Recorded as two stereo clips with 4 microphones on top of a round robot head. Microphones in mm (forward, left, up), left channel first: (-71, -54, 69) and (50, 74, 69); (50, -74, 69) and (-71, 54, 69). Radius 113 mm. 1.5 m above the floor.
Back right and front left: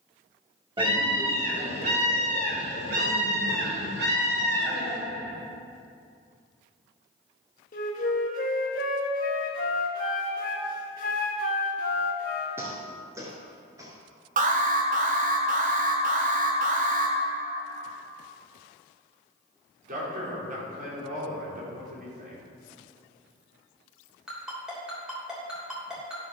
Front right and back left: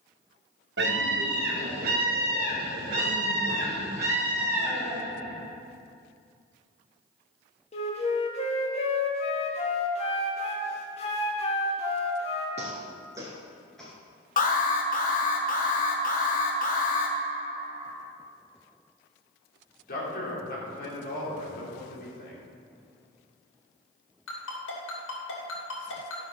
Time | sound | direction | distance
0.8 | a scream | 110° left | 2.5 m
7.7 | a flute | 95° right | 1.1 m
12.6 | footsteps | 115° left | 1.6 m
14.4 | an alarm | straight ahead | 1.5 m
19.9 | a man speaking | 5° right | 3.5 m
24.3 | a ringtone | 40° right | 3 m